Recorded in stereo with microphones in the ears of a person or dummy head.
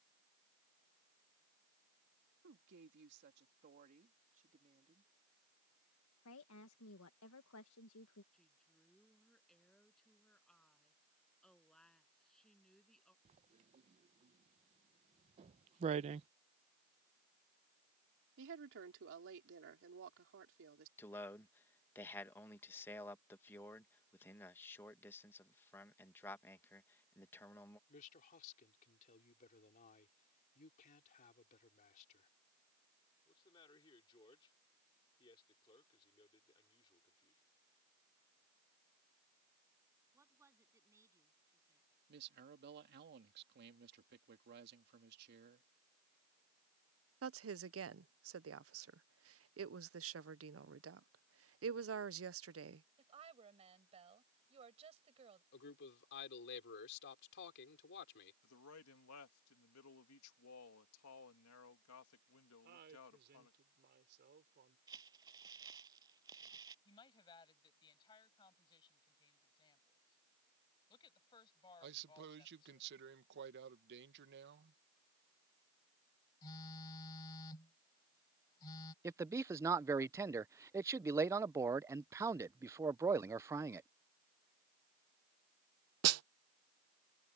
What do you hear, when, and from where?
2.4 s a woman speaking: 65° right (ahead or behind); by 5.1 s 30° right (ahead or behind)
6.2 s a woman speaking: 75° left (ahead or behind)
8.3 s a woman speaking: 5° left (ahead or behind)
13.2 s writing: 35° right (ahead or behind)
18.4 s a woman speaking: 75° right (ahead or behind)
21.0 s a man speaking: 10° left (ahead or behind)
27.9 s a man speaking: 45° left (ahead or behind)
33.2 s a man speaking: 25° left (ahead or behind)
40.1 s a woman speaking: 15° right (ahead or behind)
42.1 s a man speaking: 60° right (ahead or behind)
47.2 s a woman speaking: 70° right (ahead or behind)
53.0 s a woman speaking: 35° right (ahead or behind)
55.5 s a man speaking: 65° left (ahead or behind)
58.4 s a man speaking: 85° left
62.6 s a woman speaking: 60° right (ahead or behind)
64.9 s crumpling: 20° right (ahead or behind)
66.8 s a woman speaking: 25° left (ahead or behind)
71.8 s a man speaking: 60° right (ahead or behind)
76.4 s a phone buzzing: 25° left (ahead or behind)
79.0 s a man speaking: 15° right (ahead or behind)
86.0 s a snare drum: 85° right